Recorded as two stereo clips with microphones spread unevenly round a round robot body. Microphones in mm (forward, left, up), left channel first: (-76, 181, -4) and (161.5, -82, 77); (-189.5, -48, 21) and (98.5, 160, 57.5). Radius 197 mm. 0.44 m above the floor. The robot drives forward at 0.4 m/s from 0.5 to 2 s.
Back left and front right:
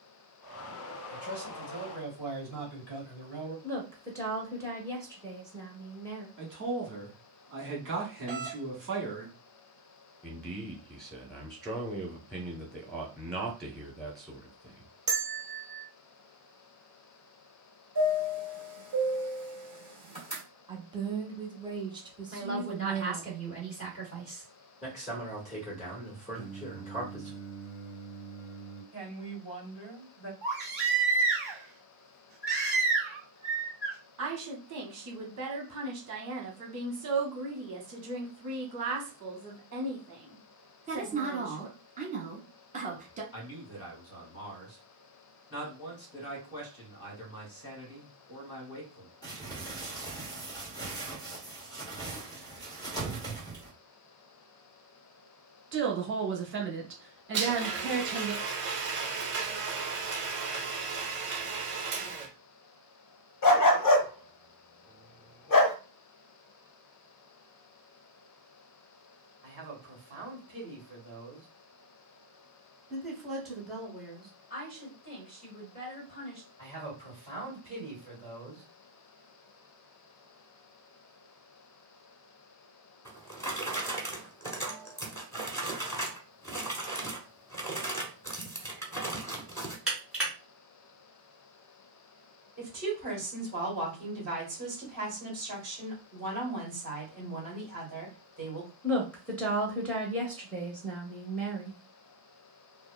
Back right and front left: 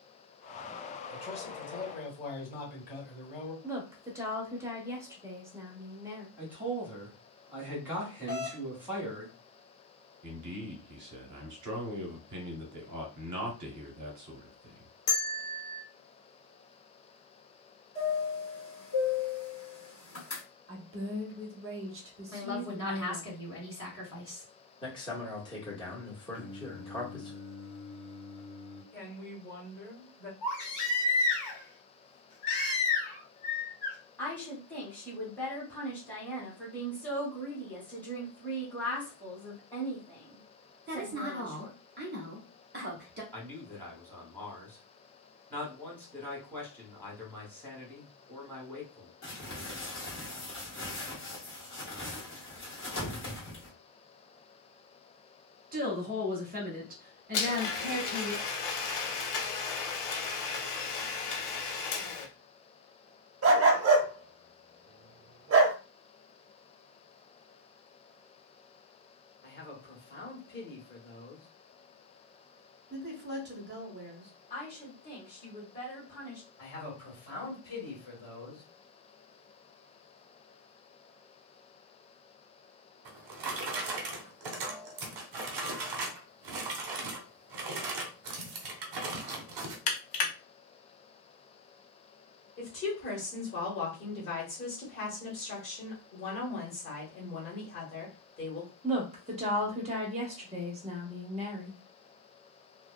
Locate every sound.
1.1 s a man speaking: 150° left, 1.3 m; by 3.5 s 155° left, 1.6 m
3.6 s a woman speaking: 120° left, 0.8 m
6.4 s a man speaking: 55° right, 1.1 m
8.3 s a doorbell: 100° left, 2.0 m
10.2 s a man speaking: 60° left, 1.1 m
15.1 s a bell: 125° right, 0.6 m
17.9 s a chime: 170° right, 1.9 m
20.7 s a woman speaking: 45° left, 0.8 m
22.3 s a woman speaking: straight behind, 1.8 m
24.8 s a man speaking: 155° left, 1.2 m
26.3 s singing: 160° left, 1.6 m
28.9 s a woman speaking: 160° left, 1.5 m
30.4 s a baby crying: 170° right, 1.6 m
34.2 s a woman speaking: 70° right, 1.0 m
40.9 s a woman speaking: 25° left, 1.0 m
43.3 s a man speaking: 135° left, 1.4 m
49.2 s crumpling: 170° right, 1.5 m
55.7 s a woman speaking: 5° right, 0.8 m
57.3 s a blender: 110° right, 0.5 m
63.4 s a dog barking: 90° left, 0.7 m
69.4 s a man speaking: 110° right, 0.9 m
72.9 s a woman speaking: 70° left, 1.1 m
74.5 s a woman speaking: 170° left, 1.9 m
76.6 s a man speaking: 160° right, 1.9 m
83.0 s a drawer: 55° left, 0.8 m
89.9 s crushing: 145° right, 0.8 m
92.6 s a woman speaking: 115° right, 1.2 m
98.8 s a woman speaking: 95° left, 0.7 m